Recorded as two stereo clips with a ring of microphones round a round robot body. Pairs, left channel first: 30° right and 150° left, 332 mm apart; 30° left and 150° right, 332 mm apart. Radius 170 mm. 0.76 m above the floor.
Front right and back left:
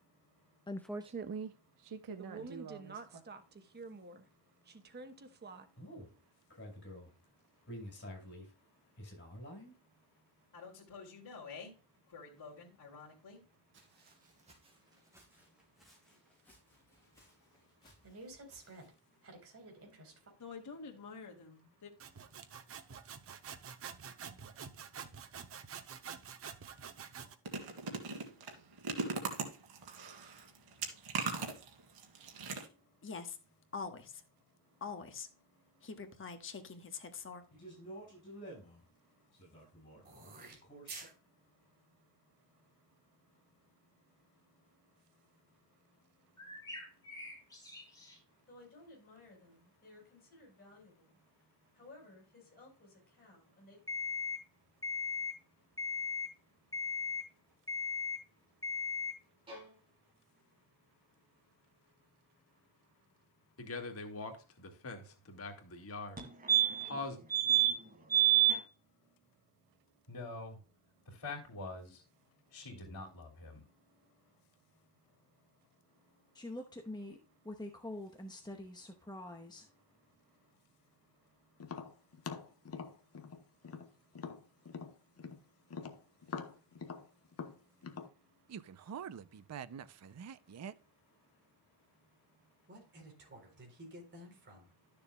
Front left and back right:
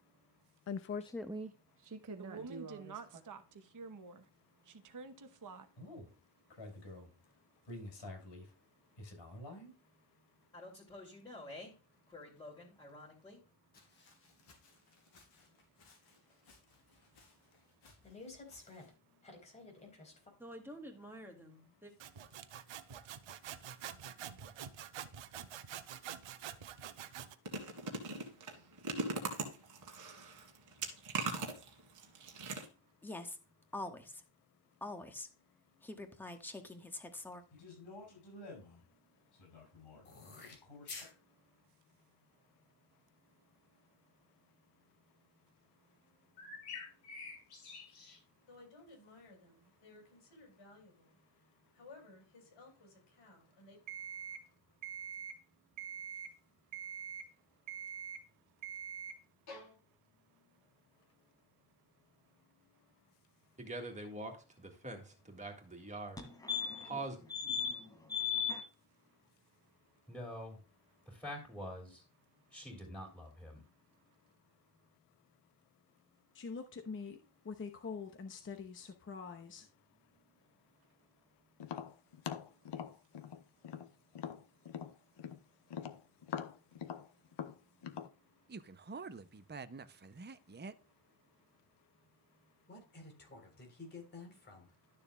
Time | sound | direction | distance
0.7 | a woman speaking | 40° left | 0.6 m
2.2 | a woman speaking | 155° right | 1.1 m
5.8 | a man speaking | 30° left | 5 m
10.5 | a man speaking | 45° right | 2.5 m
13.7 | footsteps | 95° left | 2.5 m
18.0 | a woman speaking | 100° left | 4 m
20.4 | a woman speaking | 65° right | 1.8 m
22.0 | sawing | 155° right | 0.7 m
27.4 | chewing | 175° left | 1.8 m
33.0 | a woman speaking | 50° right | 1.2 m
37.5 | a man speaking | 35° left | 7 m
40.0 | throat clearing | 90° left | 3 m
46.4 | a bird | 50° left | 4 m
48.5 | a woman speaking | 35° left | 6 m
53.9 | an alarm clock | 110° right | 1.8 m
59.5 | a violin | 75° left | 5 m
63.6 | a man speaking | 80° right | 1.8 m
66.2 | a fire alarm | 100° left | 1.7 m
70.1 | a man speaking | 60° right | 3 m
76.3 | a woman speaking | 40° left | 0.9 m
81.6 | tapping | 20° left | 1.0 m
88.5 | a man speaking | 160° left | 0.6 m
92.7 | a man speaking | 90° left | 4 m